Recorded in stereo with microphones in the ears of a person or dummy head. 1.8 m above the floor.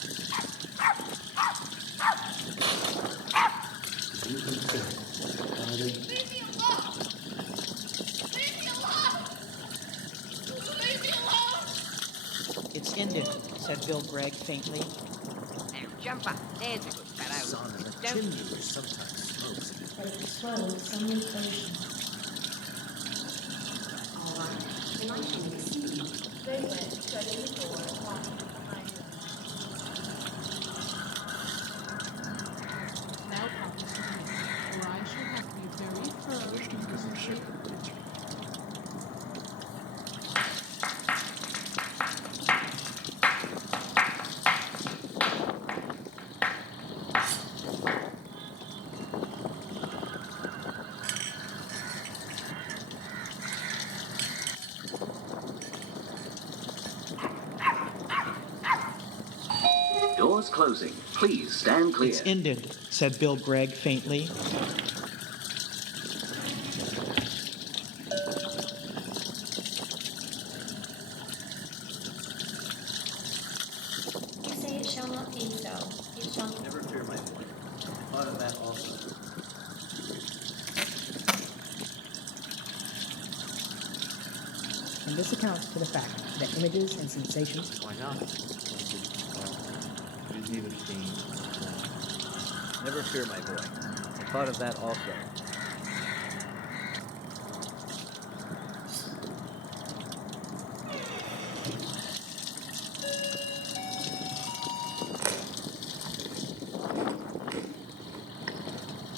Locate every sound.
0.3 s a dog barking: 35° left (ahead or behind), 1.3 m; by 3.6 s centre (ahead or behind), 2.5 m
2.6 s crushing: 35° right (ahead or behind), 4.5 m
4.1 s a man speaking: 20° left (ahead or behind), 4 m
6.1 s a shout: 60° right (ahead or behind), 4 m
12.7 s a man speaking: 20° left (ahead or behind), 1.7 m
15.7 s a man speaking: 5° left (ahead or behind), 1.3 m
17.3 s a man speaking: 75° left (ahead or behind), 2 m
20.0 s a woman speaking: 15° left (ahead or behind), 9 m
24.1 s a woman speaking: 85° right, 6.5 m
26.4 s a woman speaking: 10° left (ahead or behind), 9.5 m
33.3 s a woman speaking: 80° left, 1.8 m
36.4 s a man speaking: 70° right (ahead or behind), 2 m
40.4 s a clap: 10° left (ahead or behind), 3 m
47.2 s cutlery clinking: 45° right (ahead or behind), 2 m
51.0 s a clink: 70° right (ahead or behind), 2.5 m
57.2 s a dog barking: 5° right (ahead or behind), 5.5 m
59.5 s a sliding door: 60° right (ahead or behind), 0.5 m
62.0 s a man speaking: 30° left (ahead or behind), 0.8 m
64.3 s a drawer: 25° right (ahead or behind), 1.3 m
68.1 s a bell: 20° right (ahead or behind), 1.1 m
74.4 s a woman speaking: centre (ahead or behind), 9.5 m
76.6 s a man speaking: 80° left, 5 m
80.7 s tape being pulled: centre (ahead or behind), 2 m
85.1 s a man speaking: 70° left (ahead or behind), 1.0 m
87.8 s a man speaking: 10° right (ahead or behind), 3.5 m
92.8 s a man speaking: 10° right (ahead or behind), 0.7 m
98.9 s cutlery clinking: 65° right (ahead or behind), 5.5 m
100.9 s a squeak: 35° right (ahead or behind), 6 m
103.0 s a doorbell: 35° left (ahead or behind), 6 m
105.2 s chewing: 20° right (ahead or behind), 2.5 m